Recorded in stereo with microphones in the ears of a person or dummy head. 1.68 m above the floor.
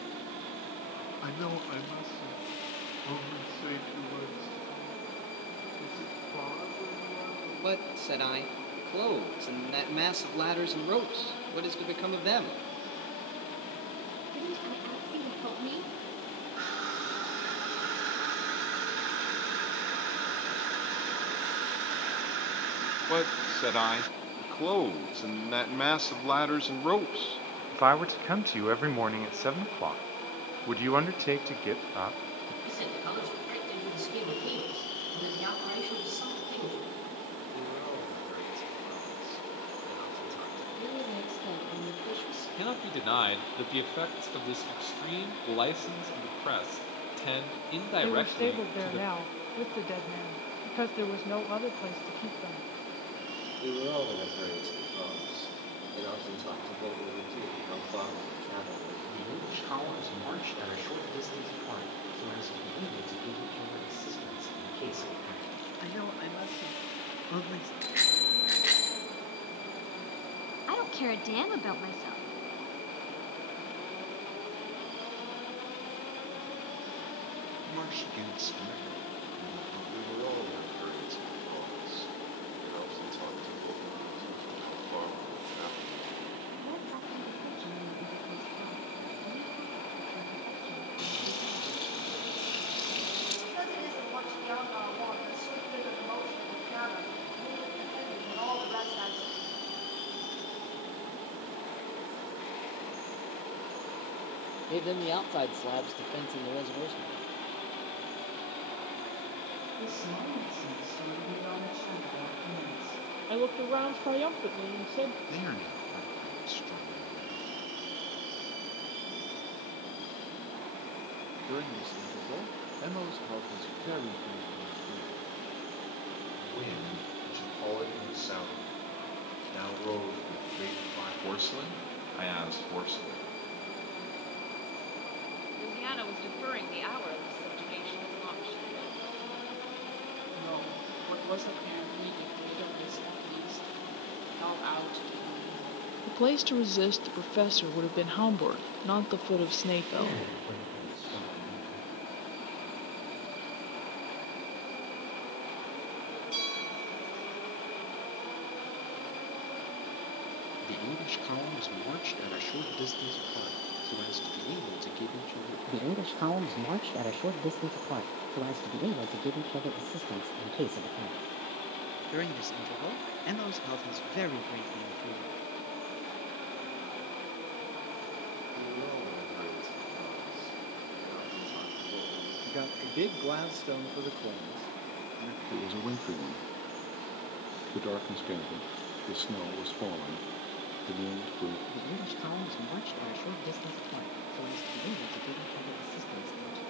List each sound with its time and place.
1.2 s a man speaking: 55° left (ahead or behind), 1.0 m; by 7.5 s 5° left (ahead or behind), 5 m
7.6 s a man speaking: 50° right (ahead or behind), 1.6 m
14.3 s a woman speaking: 50° right (ahead or behind), 3.5 m
16.6 s crushing: 60° right (ahead or behind), 0.7 m
23.1 s a man speaking: 5° left (ahead or behind), 1.1 m
27.7 s a man speaking: 15° right (ahead or behind), 0.9 m
32.6 s a man speaking: 65° right (ahead or behind), 8 m
37.5 s a man speaking: 75° right (ahead or behind), 5 m
40.8 s a woman speaking: 25° left (ahead or behind), 3.5 m
42.6 s a man speaking: 30° left (ahead or behind), 1.3 m
48.0 s a woman speaking: 15° left (ahead or behind), 1.0 m
53.6 s a man speaking: 25° right (ahead or behind), 3.5 m
59.1 s a man speaking: 15° right (ahead or behind), 5.5 m
65.8 s a man speaking: 45° left (ahead or behind), 0.8 m
67.8 s a bicycle bell: 10° right (ahead or behind), 3.5 m
70.7 s a woman speaking: 65° left (ahead or behind), 1.0 m
77.7 s a man speaking: 65° right (ahead or behind), 2.5 m
79.9 s a man speaking: 70° right (ahead or behind), 5 m
86.5 s a woman speaking: 60° right (ahead or behind), 1.7 m
91.0 s frying: 25° left (ahead or behind), 4 m
93.5 s a woman speaking: 15° right (ahead or behind), 9 m
104.7 s a man speaking: 30° left (ahead or behind), 0.9 m
109.8 s a woman speaking: 75° right (ahead or behind), 4.5 m
113.3 s a woman speaking: 30° right (ahead or behind), 0.7 m
115.3 s a man speaking: 80° left, 1.4 m
121.5 s a man speaking: 25° right (ahead or behind), 1.3 m
126.4 s a man speaking: 15° left (ahead or behind), 5.5 m
131.2 s a man speaking: 10° right (ahead or behind), 3 m
135.6 s a woman speaking: 5° left (ahead or behind), 1.6 m
140.3 s a woman speaking: 70° right (ahead or behind), 3 m
146.1 s a woman speaking: 65° left (ahead or behind), 0.6 m
149.9 s a man speaking: 35° left (ahead or behind), 6.5 m
156.3 s a bell: 40° right (ahead or behind), 8 m
160.6 s a man speaking: 55° left (ahead or behind), 1.5 m
165.7 s a man speaking: 30° right (ahead or behind), 0.8 m
172.1 s a man speaking: 55° left (ahead or behind), 1.1 m
178.6 s a man speaking: 70° right (ahead or behind), 2 m
182.4 s a man speaking: 40° right (ahead or behind), 0.7 m
185.5 s a man speaking: 5° right (ahead or behind), 1.1 m
191.7 s a man speaking: 60° left (ahead or behind), 1.3 m